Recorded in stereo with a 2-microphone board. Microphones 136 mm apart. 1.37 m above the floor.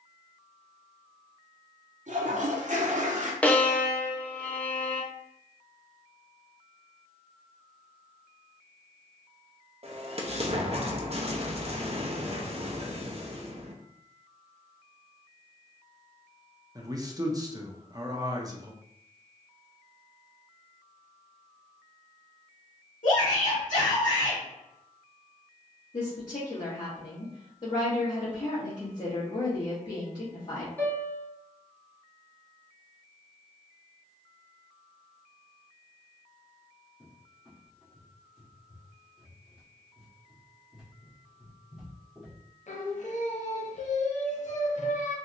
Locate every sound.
2.1 s a toilet flushing: 65° right (ahead or behind), 0.7 m
3.4 s a violin: 10° left (ahead or behind), 0.5 m
9.8 s an explosion: 50° right (ahead or behind), 0.6 m
16.8 s a man speaking: 25° right (ahead or behind), 0.6 m
23.0 s a shout: 65° left (ahead or behind), 1.6 m
25.9 s a woman speaking: 50° left (ahead or behind), 1.6 m
30.8 s a piano: 15° left (ahead or behind), 1.7 m
37.0 s a cupboard door: 5° right (ahead or behind), 1.3 m
42.7 s singing: 65° left (ahead or behind), 0.7 m